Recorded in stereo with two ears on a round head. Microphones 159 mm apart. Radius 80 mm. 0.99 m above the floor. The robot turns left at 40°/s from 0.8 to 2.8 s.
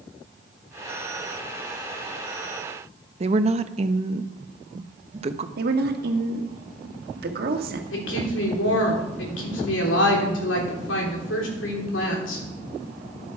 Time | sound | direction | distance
3.2 | a woman speaking | 35° right (ahead or behind) | 0.8 m
5.6 | a woman speaking | 60° right (ahead or behind) | 1.6 m
7.9 | a woman speaking | 75° left (ahead or behind) | 3.5 m